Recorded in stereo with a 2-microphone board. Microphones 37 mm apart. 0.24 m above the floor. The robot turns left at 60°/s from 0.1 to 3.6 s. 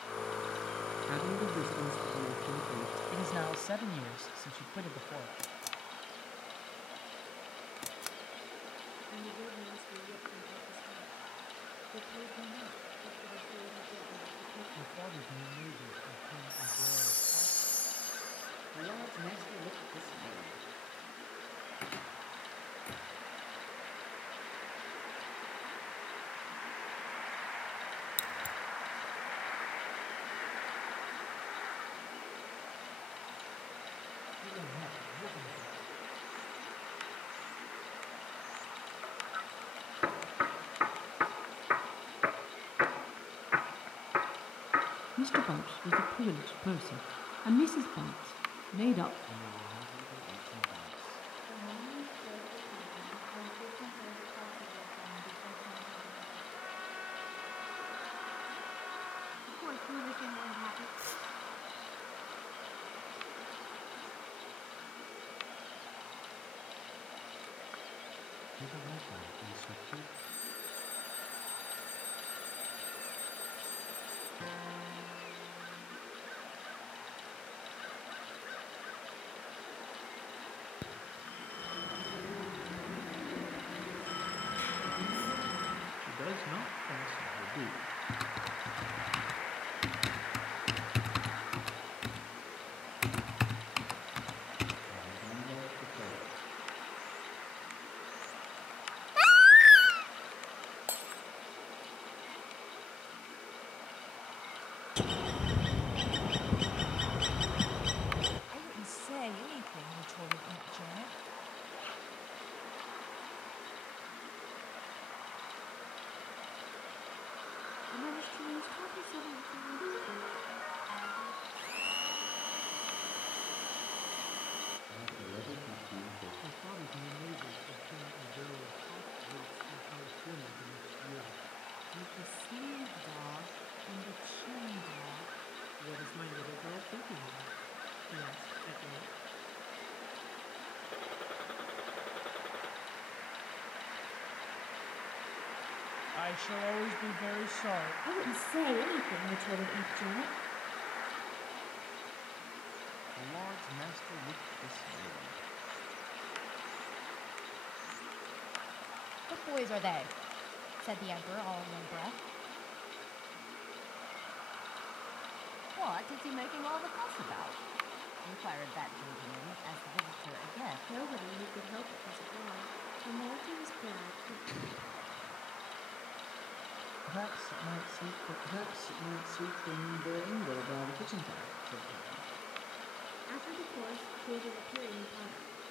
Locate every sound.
1.1 s a man speaking: 50° right, 4.5 m; by 3.0 s 165° right, 4.5 m
3.1 s a man speaking: 10° left (ahead or behind), 1.4 m; by 5.3 s 30° left (ahead or behind), 1.4 m
5.4 s a camera shutter: 15° right (ahead or behind), 0.7 m
9.1 s a woman speaking: 65° right (ahead or behind), 4 m
14.8 s a woman speaking: 15° left (ahead or behind), 1.0 m
16.5 s a chime: 40° left (ahead or behind), 2.5 m
18.7 s a man speaking: 25° right (ahead or behind), 4.5 m
21.8 s a cupboard door: 50° left (ahead or behind), 2.5 m
28.2 s scissors: 50° left (ahead or behind), 1.5 m
34.4 s a man speaking: 10° left (ahead or behind), 8.5 m
39.0 s hammering: 70° right (ahead or behind), 1.9 m
45.2 s a woman speaking: 30° left (ahead or behind), 2 m
49.3 s a man speaking: 30° left (ahead or behind), 1.8 m
51.5 s a woman speaking: 55° left (ahead or behind), 9.5 m
56.5 s a trumpet: 35° right (ahead or behind), 1.7 m
59.5 s a woman speaking: 45° right (ahead or behind), 2.5 m
61.0 s tearing paper: 85° right, 6.5 m
68.6 s a man speaking: 40° left (ahead or behind), 1.6 m
70.1 s a phone ringing: 65° left (ahead or behind), 4.5 m
74.4 s a guitar: 70° right (ahead or behind), 3 m
80.8 s a phone ringing: 65° left (ahead or behind), 2.5 m
86.0 s a man speaking: 45° right (ahead or behind), 3.5 m
88.1 s typing on a keyboard: 10° right (ahead or behind), 0.7 m
94.9 s a man speaking: 75° left (ahead or behind), 10 m
99.2 s a baby crying: 10° right (ahead or behind), 0.5 m
100.9 s breaking glass: 75° right (ahead or behind), 1.8 m
105.0 s a bird: 20° right (ahead or behind), 1.3 m
108.5 s a woman speaking: 5° left (ahead or behind), 1.2 m
111.7 s a zipper: 50° left (ahead or behind), 5 m
117.9 s a woman speaking: 65° left (ahead or behind), 2.5 m
119.5 s a ringtone: 10° left (ahead or behind), 2.5 m
121.5 s a blender: 55° right (ahead or behind), 1.0 m
124.9 s a man speaking: 80° left, 7.5 m
126.4 s a woman speaking: 60° right (ahead or behind), 2.5 m
132.2 s a woman speaking: 60° right (ahead or behind), 2.5 m
135.8 s a woman speaking: 65° left (ahead or behind), 2.5 m
140.8 s a gunshot: 35° left (ahead or behind), 3.5 m
146.1 s a woman speaking: 15° left (ahead or behind), 1.1 m
148.0 s a woman speaking: 80° right, 5.5 m
153.2 s a man speaking: 30° left (ahead or behind), 1.4 m
159.3 s a woman speaking: 10° left (ahead or behind), 1.0 m
165.8 s a woman speaking: 35° right (ahead or behind), 1.4 m
170.9 s a woman speaking: 5° right (ahead or behind), 3 m
174.5 s an explosion: 25° left (ahead or behind), 2.5 m
177.1 s a man speaking: 15° left (ahead or behind), 1.0 m
178.4 s a man speaking: 10° left (ahead or behind), 4.5 m
183.3 s a woman speaking: 15° right (ahead or behind), 4.5 m